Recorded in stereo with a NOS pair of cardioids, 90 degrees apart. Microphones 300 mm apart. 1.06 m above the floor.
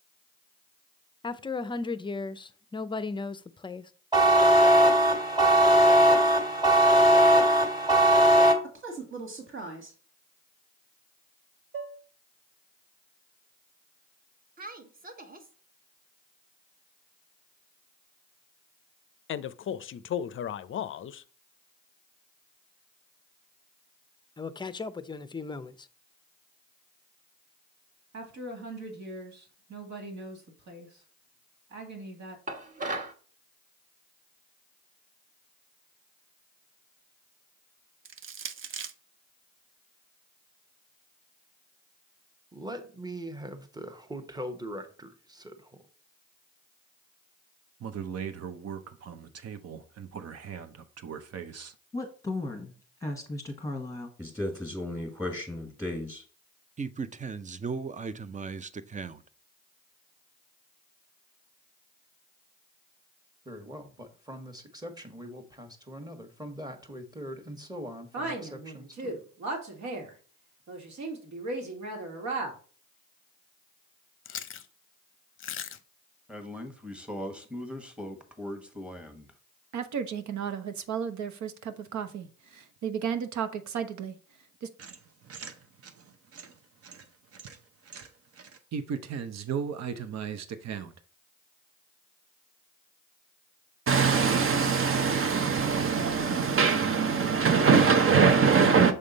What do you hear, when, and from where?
1.2 s a woman speaking: 15° left, 0.5 m
4.1 s a buzzer: 15° right, 1.6 m
8.6 s a woman speaking: 45° right, 1.8 m
11.7 s dishes clattering: 50° right, 1.8 m
14.6 s a woman speaking: 30° right, 1.1 m
19.3 s a man speaking: 45° left, 0.5 m
24.4 s a man speaking: 15° left, 0.5 m
28.1 s a woman speaking: 65° right, 2.5 m
32.5 s dishes clattering: 25° right, 1.2 m
38.0 s crushing: 40° right, 0.5 m
42.5 s a man speaking: 15° right, 0.9 m
47.8 s a man speaking: 55° right, 0.8 m
51.9 s a woman speaking: 10° left, 1.1 m
54.2 s a man speaking: straight ahead, 1.7 m
56.8 s a man speaking: 25° right, 0.5 m
63.5 s a man speaking: 15° right, 1.3 m
68.1 s a woman speaking: 70° right, 1.9 m
74.2 s chewing: 45° left, 0.6 m
76.3 s a man speaking: 5° right, 1.2 m
79.7 s a woman speaking: 70° right, 0.9 m
84.8 s a squeak: 50° right, 0.8 m
88.7 s a man speaking: 60° right, 0.8 m
93.9 s hammering: 45° right, 0.8 m